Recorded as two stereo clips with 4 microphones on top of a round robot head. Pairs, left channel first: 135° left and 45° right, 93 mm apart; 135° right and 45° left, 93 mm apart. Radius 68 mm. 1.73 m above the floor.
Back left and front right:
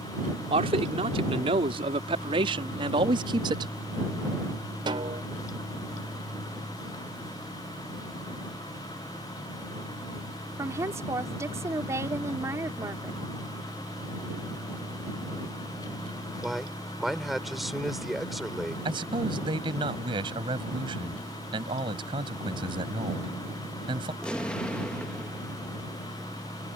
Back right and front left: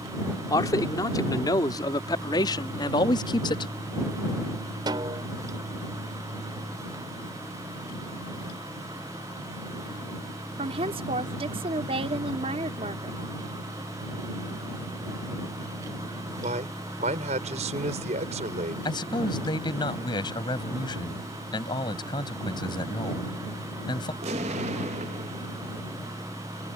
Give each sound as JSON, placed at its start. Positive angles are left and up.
{"t": 0.5, "sound": "a man speaking", "azimuth_deg": -80}
{"t": 4.9, "sound": "a snare drum", "azimuth_deg": 0}
{"t": 10.6, "sound": "a woman speaking", "azimuth_deg": 15}
{"t": 16.4, "sound": "a man speaking", "azimuth_deg": 45}
{"t": 18.9, "sound": "a man speaking", "azimuth_deg": -90}
{"t": 24.2, "sound": "an explosion", "azimuth_deg": 55}